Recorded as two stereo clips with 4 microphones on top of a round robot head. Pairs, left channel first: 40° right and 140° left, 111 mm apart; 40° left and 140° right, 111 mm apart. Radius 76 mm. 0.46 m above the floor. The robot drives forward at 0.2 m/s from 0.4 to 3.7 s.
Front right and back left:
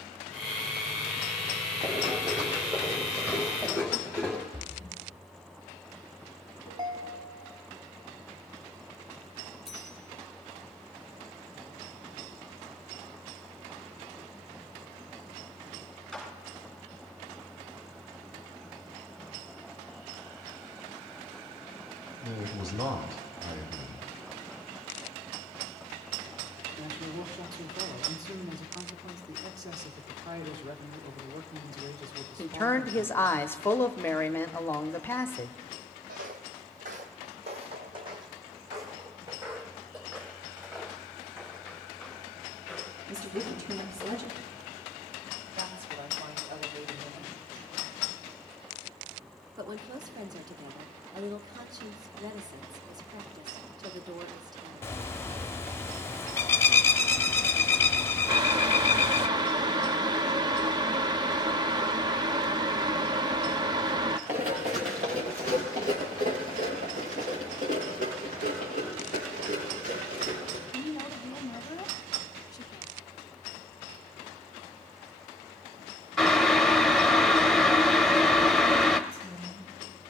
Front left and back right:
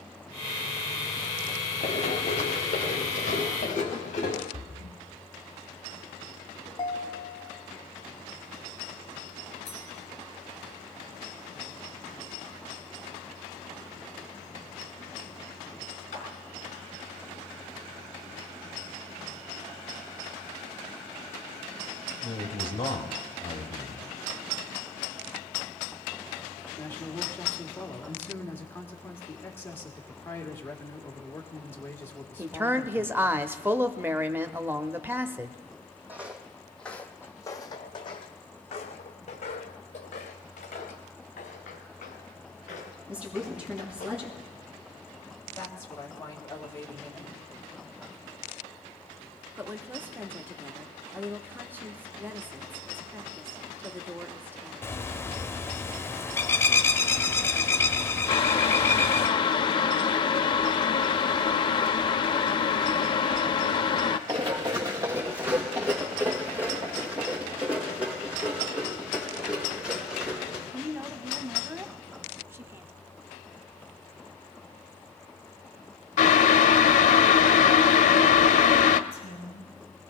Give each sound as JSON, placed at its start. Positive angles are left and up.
{"t": 1.8, "sound": "running footsteps", "azimuth_deg": 70, "distance_m": 3.5}
{"t": 4.5, "sound": "a splash", "azimuth_deg": 55, "distance_m": 7.0}
{"t": 6.7, "sound": "a ringtone", "azimuth_deg": 85, "distance_m": 1.6}
{"t": 9.7, "sound": "a bell", "azimuth_deg": 55, "distance_m": 6.0}
{"t": 16.1, "sound": "a clap", "azimuth_deg": 55, "distance_m": 4.5}
{"t": 22.2, "sound": "a man speaking", "azimuth_deg": 80, "distance_m": 2.5}
{"t": 26.8, "sound": "a man speaking", "azimuth_deg": 105, "distance_m": 1.7}
{"t": 32.4, "sound": "a woman speaking", "azimuth_deg": -90, "distance_m": 0.9}
{"t": 36.1, "sound": "footsteps", "azimuth_deg": 145, "distance_m": 1.2}
{"t": 43.1, "sound": "a woman speaking", "azimuth_deg": 140, "distance_m": 7.5}
{"t": 45.5, "sound": "a woman speaking", "azimuth_deg": 105, "distance_m": 3.0}
{"t": 49.6, "sound": "a woman speaking", "azimuth_deg": 160, "distance_m": 1.4}
{"t": 54.8, "sound": "a bird", "azimuth_deg": -5, "distance_m": 0.8}
{"t": 58.3, "sound": "boiling", "azimuth_deg": 85, "distance_m": 0.6}
{"t": 64.3, "sound": "running footsteps", "azimuth_deg": 160, "distance_m": 3.0}
{"t": 70.7, "sound": "a woman speaking", "azimuth_deg": -80, "distance_m": 1.0}
{"t": 76.2, "sound": "boiling", "azimuth_deg": 45, "distance_m": 0.6}
{"t": 79.1, "sound": "a woman speaking", "azimuth_deg": 60, "distance_m": 9.0}